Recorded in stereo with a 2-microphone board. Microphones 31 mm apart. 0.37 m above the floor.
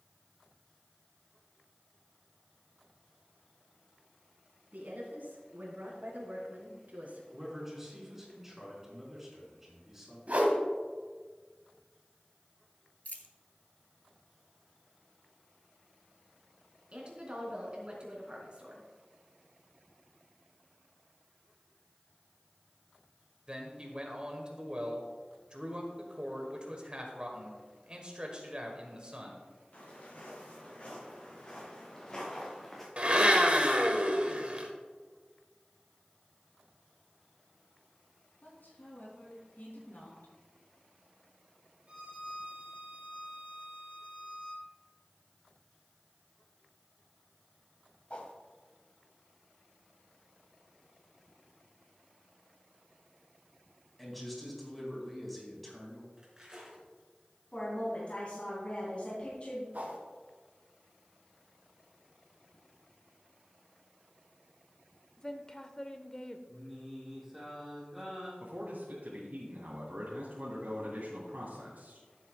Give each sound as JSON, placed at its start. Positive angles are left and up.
{"t": 4.7, "sound": "a woman speaking", "side_deg": -70, "distance_m": 3.0}
{"t": 7.3, "sound": "a man speaking", "side_deg": -10, "distance_m": 4.5}
{"t": 10.3, "sound": "a whoosh", "side_deg": -50, "distance_m": 1.8}
{"t": 13.1, "sound": "a dropped coin", "side_deg": 55, "distance_m": 1.3}
{"t": 16.9, "sound": "a woman speaking", "side_deg": -30, "distance_m": 3.5}
{"t": 23.5, "sound": "a man speaking", "side_deg": -30, "distance_m": 1.8}
{"t": 29.7, "sound": "footsteps", "side_deg": 45, "distance_m": 5.0}
{"t": 33.0, "sound": "a blender", "side_deg": -40, "distance_m": 1.4}
{"t": 38.4, "sound": "a woman speaking", "side_deg": 70, "distance_m": 4.0}
{"t": 41.9, "sound": "a violin", "side_deg": -30, "distance_m": 3.0}
{"t": 48.1, "sound": "a whoosh", "side_deg": 45, "distance_m": 1.4}
{"t": 54.0, "sound": "a man speaking", "side_deg": 0, "distance_m": 3.5}
{"t": 56.2, "sound": "cutlery clinking", "side_deg": -20, "distance_m": 3.5}
{"t": 57.5, "sound": "a woman speaking", "side_deg": 35, "distance_m": 3.0}
{"t": 59.7, "sound": "a whoosh", "side_deg": -60, "distance_m": 2.5}
{"t": 65.2, "sound": "a woman speaking", "side_deg": 20, "distance_m": 0.8}
{"t": 66.5, "sound": "singing", "side_deg": -5, "distance_m": 4.5}
{"t": 68.4, "sound": "a man speaking", "side_deg": -60, "distance_m": 2.5}